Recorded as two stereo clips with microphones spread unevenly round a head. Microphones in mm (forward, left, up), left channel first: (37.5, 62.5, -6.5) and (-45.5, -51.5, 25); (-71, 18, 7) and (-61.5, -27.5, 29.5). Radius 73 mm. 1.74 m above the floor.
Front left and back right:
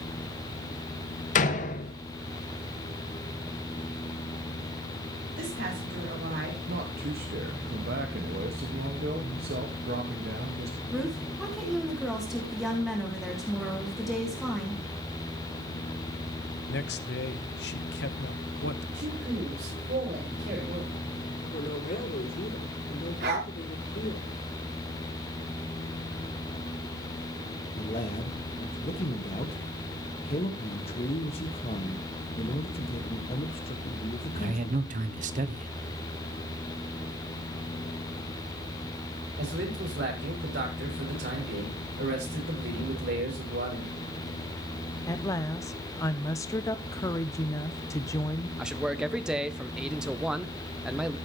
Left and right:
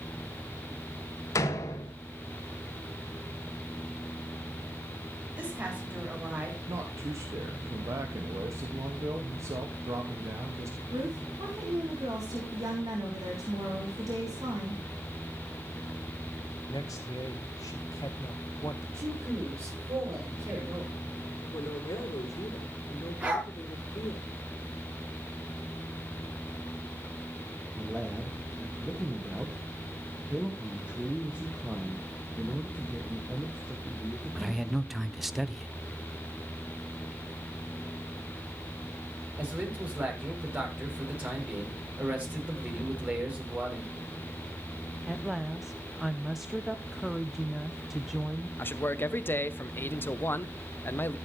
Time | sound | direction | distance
1.4 | a door slam | 65° left | 1.0 m
5.4 | a woman speaking | 135° right | 6.5 m
6.7 | a man speaking | 100° right | 1.7 m
10.9 | a woman speaking | 35° right | 3 m
16.7 | a man speaking | 40° left | 1.1 m
18.9 | a man speaking | 100° right | 6 m
21.4 | a woman speaking | 85° left | 5 m
23.2 | a dog barking | 135° right | 9 m
27.8 | a man speaking | straight ahead | 1.8 m
34.4 | a man speaking | 160° right | 0.9 m
39.4 | a man speaking | 135° right | 6.5 m
45.1 | a woman speaking | 20° right | 0.6 m
48.6 | a man speaking | 150° left | 0.9 m